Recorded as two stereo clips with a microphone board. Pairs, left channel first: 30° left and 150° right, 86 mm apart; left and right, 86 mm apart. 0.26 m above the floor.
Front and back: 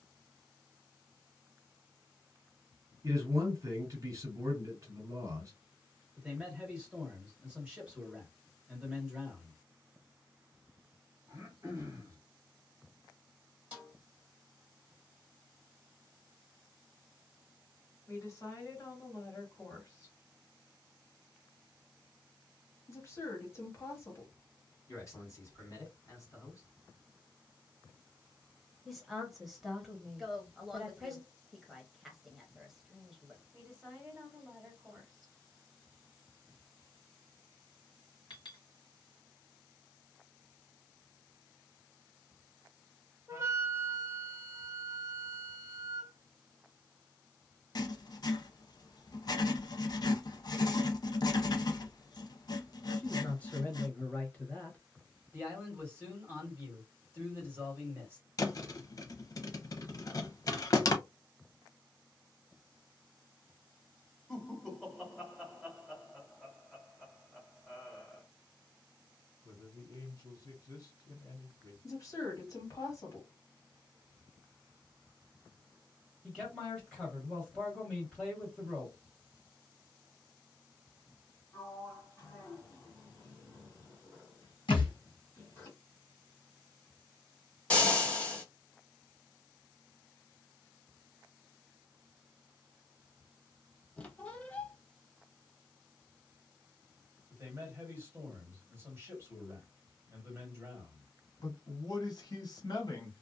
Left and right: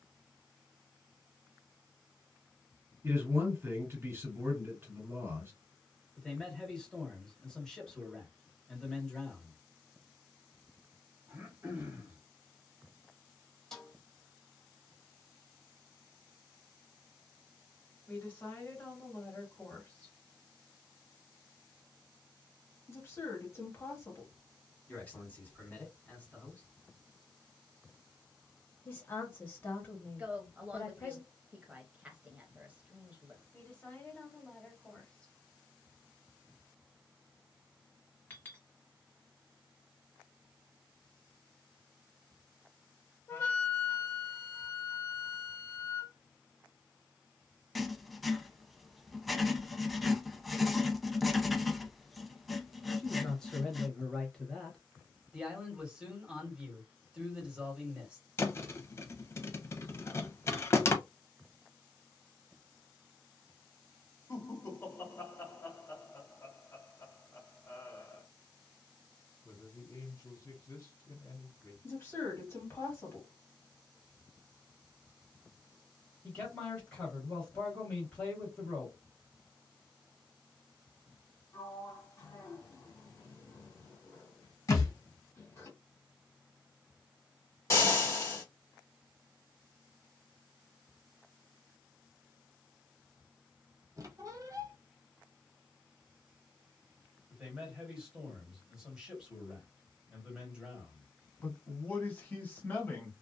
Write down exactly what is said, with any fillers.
It is one thing to be subordinate to the laws. They met heavy storms, and some ships were wrecked, and the men drowned. We decided on the latter course. It's absurd. It's impossible. Your Excellencies permit it, asked the host. This answer startled me. Go along with him, he cried, casting at her a strange look. We decided on the latter course. She's not surrendering her right to that. The island was soon on view through the dissolving mist. Whether the angels exist in any great... It's absurd. It's impossible. He kept Myers covered while Spargo made play with the rope. They met heavy storms, and some ships were wrecked, and the men drowned. But what is he smelling?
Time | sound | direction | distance
3.0 | a man speaking | 130° right | 1.9 m
6.2 | a man speaking | 155° left | 1.5 m
11.3 | throat clearing | 140° right | 1.4 m
13.7 | a snare drum | 165° left | 1.6 m
18.1 | a woman speaking | 35° left | 1.6 m
22.9 | a woman speaking | 55° left | 1.2 m
24.9 | a man speaking | 35° left | 2.0 m
28.9 | a woman speaking | 120° left | 1.1 m
30.2 | a woman speaking | 65° right | 0.9 m
33.5 | a woman speaking | 135° left | 1.6 m
38.3 | a clink | 25° left | 1.4 m
43.3 | a flute | 150° left | 0.9 m
47.8 | writing | straight ahead | 0.5 m
53.0 | a man speaking | 15° left | 0.9 m
55.3 | a man speaking | 145° right | 1.4 m
58.4 | a thud | 45° left | 0.5 m
64.3 | laughter | 115° left | 1.7 m
69.4 | a man speaking | 55° left | 1.7 m
71.8 | a woman speaking | 45° left | 1.9 m
76.2 | a man speaking | 110° left | 1.5 m
81.5 | a sliding door | 65° left | 1.9 m
84.7 | a thud | 40° left | 1.5 m
87.7 | frying | 90° left | 1.7 m
94.0 | a squeak | 45° right | 0.5 m
97.3 | a man speaking | 155° right | 1.5 m
101.4 | a man speaking | 30° left | 1.5 m